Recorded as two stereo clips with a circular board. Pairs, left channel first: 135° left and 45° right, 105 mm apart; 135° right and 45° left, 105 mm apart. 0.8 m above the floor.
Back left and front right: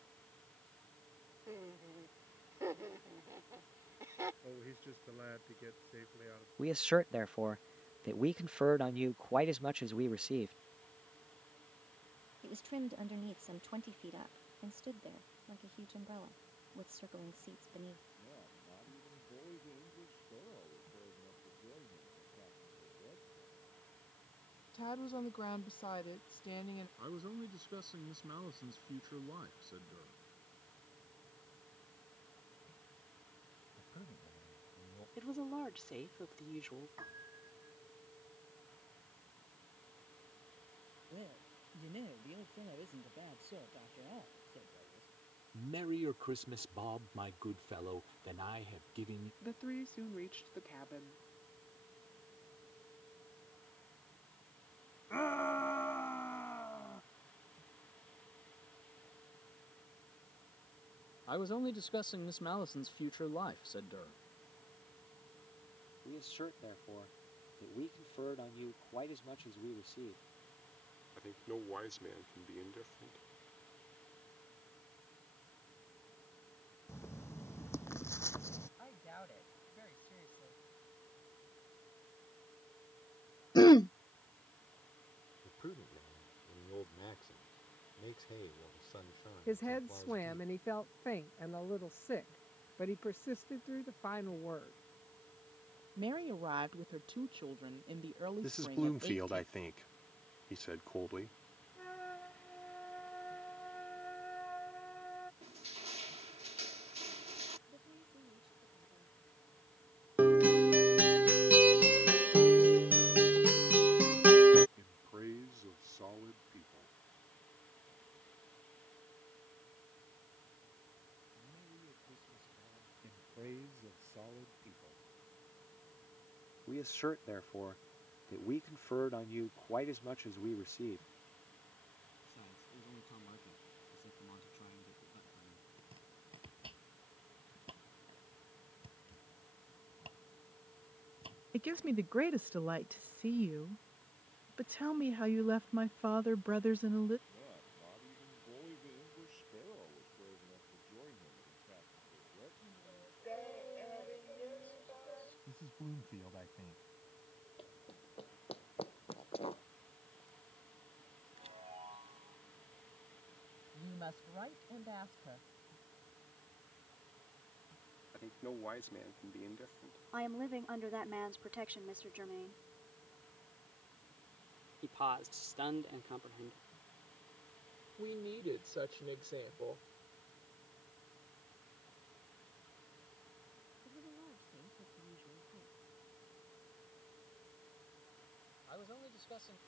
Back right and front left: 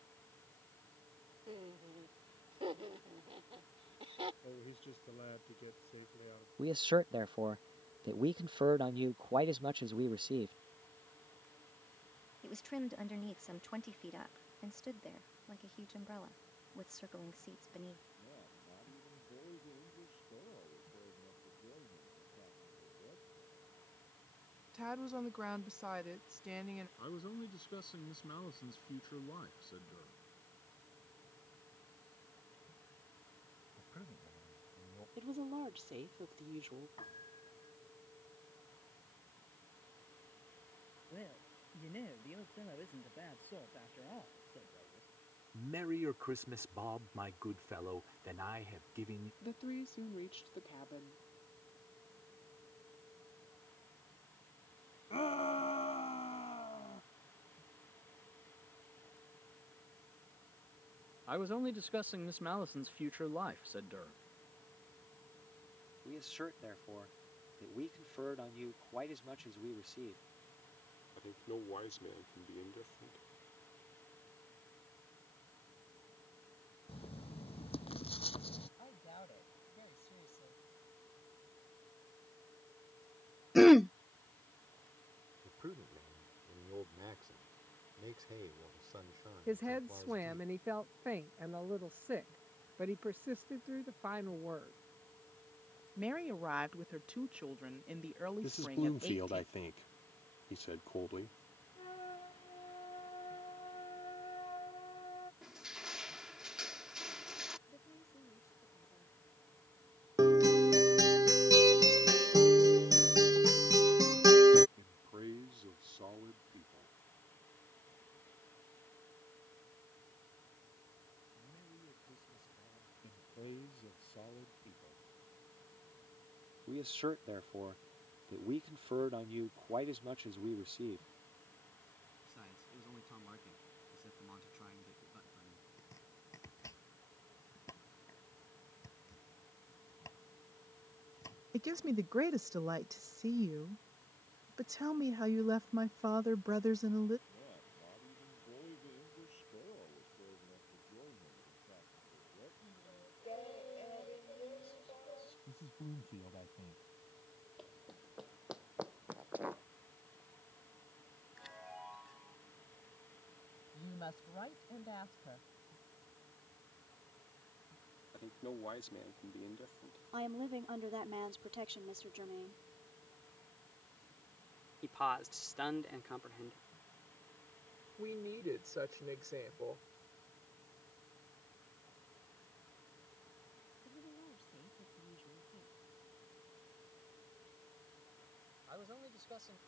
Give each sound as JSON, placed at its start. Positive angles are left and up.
{"t": 1.5, "sound": "laughter", "azimuth_deg": 15}
{"t": 4.4, "sound": "a man speaking", "azimuth_deg": -115}
{"t": 6.6, "sound": "a man speaking", "azimuth_deg": 35}
{"t": 12.4, "sound": "a woman speaking", "azimuth_deg": -50}
{"t": 18.2, "sound": "a man speaking", "azimuth_deg": -155}
{"t": 24.7, "sound": "a woman speaking", "azimuth_deg": 125}
{"t": 27.0, "sound": "a man speaking", "azimuth_deg": -90}
{"t": 33.8, "sound": "a man speaking", "azimuth_deg": 165}
{"t": 35.2, "sound": "a woman speaking", "azimuth_deg": 50}
{"t": 37.0, "sound": "a piano", "azimuth_deg": -100}
{"t": 41.1, "sound": "a man speaking", "azimuth_deg": -65}
{"t": 45.5, "sound": "a man speaking", "azimuth_deg": -20}
{"t": 49.4, "sound": "a woman speaking", "azimuth_deg": -150}
{"t": 55.1, "sound": "a shout", "azimuth_deg": -155}
{"t": 61.3, "sound": "a man speaking", "azimuth_deg": 115}
{"t": 66.0, "sound": "a man speaking", "azimuth_deg": 130}
{"t": 71.2, "sound": "a man speaking", "azimuth_deg": -135}
{"t": 76.9, "sound": "writing", "azimuth_deg": -160}
{"t": 78.8, "sound": "a woman speaking", "azimuth_deg": -150}
{"t": 83.5, "sound": "throat clearing", "azimuth_deg": 130}
{"t": 85.4, "sound": "a man speaking", "azimuth_deg": 95}
{"t": 89.5, "sound": "a woman speaking", "azimuth_deg": 95}
{"t": 96.0, "sound": "a woman speaking", "azimuth_deg": -30}
{"t": 98.4, "sound": "a man speaking", "azimuth_deg": -140}
{"t": 101.8, "sound": "a flute", "azimuth_deg": -145}
{"t": 105.4, "sound": "crushing", "azimuth_deg": -40}
{"t": 107.7, "sound": "a woman speaking", "azimuth_deg": -75}
{"t": 110.2, "sound": "a guitar", "azimuth_deg": 20}
{"t": 114.8, "sound": "a man speaking", "azimuth_deg": 10}
{"t": 121.3, "sound": "a man speaking", "azimuth_deg": -85}
{"t": 123.0, "sound": "a man speaking", "azimuth_deg": -110}
{"t": 126.7, "sound": "a man speaking", "azimuth_deg": 75}
{"t": 132.2, "sound": "a man speaking", "azimuth_deg": 130}
{"t": 135.8, "sound": "chopping", "azimuth_deg": -75}
{"t": 141.5, "sound": "a woman speaking", "azimuth_deg": 20}
{"t": 147.3, "sound": "a man speaking", "azimuth_deg": -130}
{"t": 152.6, "sound": "singing", "azimuth_deg": -150}
{"t": 155.5, "sound": "a man speaking", "azimuth_deg": -145}
{"t": 157.6, "sound": "running footsteps", "azimuth_deg": 140}
{"t": 161.3, "sound": "a chime", "azimuth_deg": -40}
{"t": 163.7, "sound": "a woman speaking", "azimuth_deg": -90}
{"t": 168.1, "sound": "a man speaking", "azimuth_deg": -155}
{"t": 170.1, "sound": "a woman speaking", "azimuth_deg": 30}
{"t": 174.8, "sound": "a man speaking", "azimuth_deg": -45}
{"t": 178.0, "sound": "a woman speaking", "azimuth_deg": -10}
{"t": 183.8, "sound": "a woman speaking", "azimuth_deg": -115}
{"t": 188.7, "sound": "a man speaking", "azimuth_deg": 95}